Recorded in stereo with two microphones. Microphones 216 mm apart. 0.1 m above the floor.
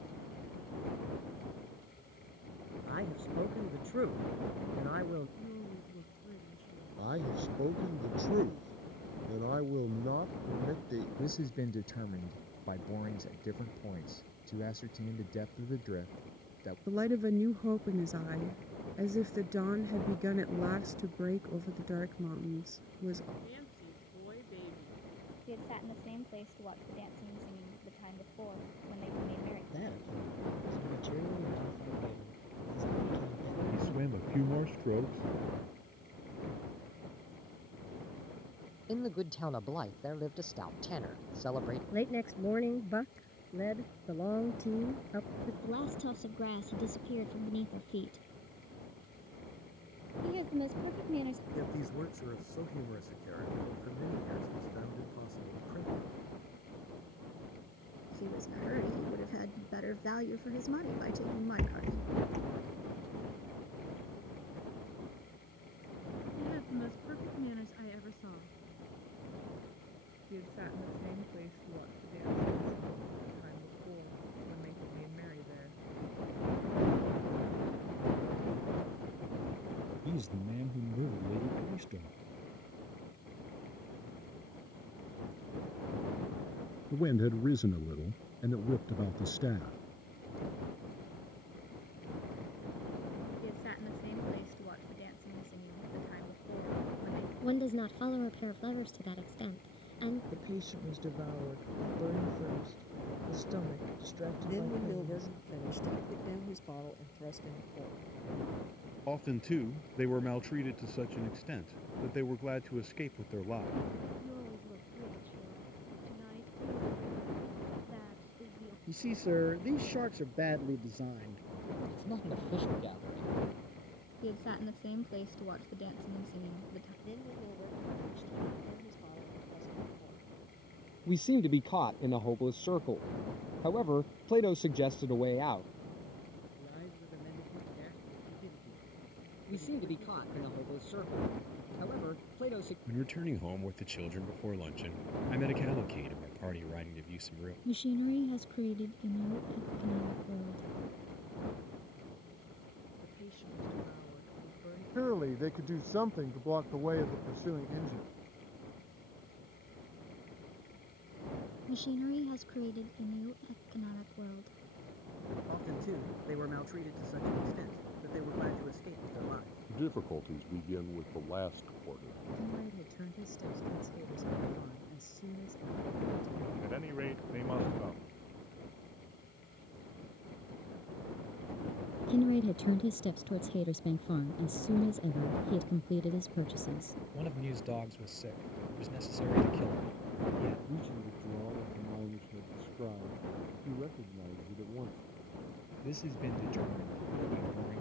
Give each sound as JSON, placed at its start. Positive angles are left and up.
{"t": 2.9, "sound": "a man speaking", "side_deg": -60}
{"t": 5.4, "sound": "a woman speaking", "side_deg": 75}
{"t": 7.0, "sound": "a man speaking", "side_deg": -55}
{"t": 11.2, "sound": "a man speaking", "side_deg": 45}
{"t": 16.9, "sound": "a woman speaking", "side_deg": -15}
{"t": 23.4, "sound": "a woman speaking", "side_deg": 70}
{"t": 25.5, "sound": "a woman speaking", "side_deg": 30}
{"t": 29.7, "sound": "a man speaking", "side_deg": 55}
{"t": 33.7, "sound": "a man speaking", "side_deg": -40}
{"t": 38.9, "sound": "a man speaking", "side_deg": 5}
{"t": 41.9, "sound": "a woman speaking", "side_deg": 10}
{"t": 45.6, "sound": "a woman speaking", "side_deg": 65}
{"t": 50.2, "sound": "a woman speaking", "side_deg": -25}
{"t": 51.5, "sound": "a man speaking", "side_deg": 75}
{"t": 58.1, "sound": "a woman speaking", "side_deg": 70}
{"t": 61.6, "sound": "a rattle", "side_deg": -30}
{"t": 66.4, "sound": "a woman speaking", "side_deg": 75}
{"t": 70.3, "sound": "a woman speaking", "side_deg": -50}
{"t": 80.0, "sound": "a man speaking", "side_deg": -35}
{"t": 86.9, "sound": "a man speaking", "side_deg": 15}
{"t": 93.4, "sound": "a woman speaking", "side_deg": 60}
{"t": 97.4, "sound": "a woman speaking", "side_deg": 25}
{"t": 100.3, "sound": "a woman speaking", "side_deg": -15}
{"t": 104.5, "sound": "a woman speaking", "side_deg": 15}
{"t": 109.1, "sound": "a man speaking", "side_deg": 5}
{"t": 114.2, "sound": "a woman speaking", "side_deg": -5}
{"t": 118.9, "sound": "a man speaking", "side_deg": -40}
{"t": 121.9, "sound": "a man speaking", "side_deg": 25}
{"t": 124.2, "sound": "a woman speaking", "side_deg": 70}
{"t": 127.0, "sound": "a woman speaking", "side_deg": 30}
{"t": 131.1, "sound": "a man speaking", "side_deg": 20}
{"t": 136.6, "sound": "a man speaking", "side_deg": 60}
{"t": 139.5, "sound": "a man speaking", "side_deg": 65}
{"t": 142.9, "sound": "a man speaking", "side_deg": 5}
{"t": 147.7, "sound": "a woman speaking", "side_deg": 25}
{"t": 153.0, "sound": "a woman speaking", "side_deg": 80}
{"t": 154.9, "sound": "a man speaking", "side_deg": -10}
{"t": 161.7, "sound": "a woman speaking", "side_deg": 70}
{"t": 165.5, "sound": "a man speaking", "side_deg": -65}
{"t": 169.7, "sound": "a man speaking", "side_deg": 10}
{"t": 172.4, "sound": "a woman speaking", "side_deg": 60}
{"t": 176.6, "sound": "a man speaking", "side_deg": -10}
{"t": 182.1, "sound": "a woman speaking", "side_deg": 25}
{"t": 187.1, "sound": "a man speaking", "side_deg": 0}
{"t": 190.7, "sound": "a man speaking", "side_deg": -25}
{"t": 195.8, "sound": "a man speaking", "side_deg": 45}